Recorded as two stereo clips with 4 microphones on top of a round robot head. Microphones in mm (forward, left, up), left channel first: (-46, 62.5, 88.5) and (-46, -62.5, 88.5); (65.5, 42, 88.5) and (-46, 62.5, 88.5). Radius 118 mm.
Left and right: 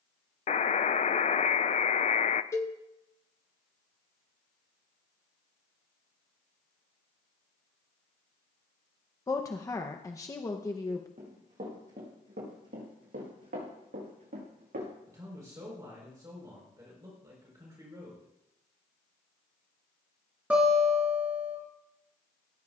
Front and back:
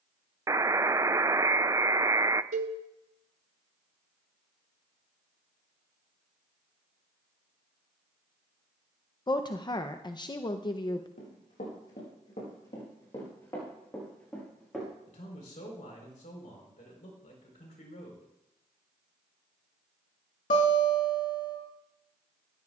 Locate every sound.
0.5 s a buzzer: 110° left, 0.5 m
2.5 s a cowbell: 160° left, 1.0 m
9.3 s a woman speaking: 30° left, 0.7 m
11.2 s running footsteps: 35° right, 4.5 m; by 14.9 s 100° right, 5 m
15.1 s a man speaking: 25° right, 4 m
20.5 s a guitar: 10° right, 3.5 m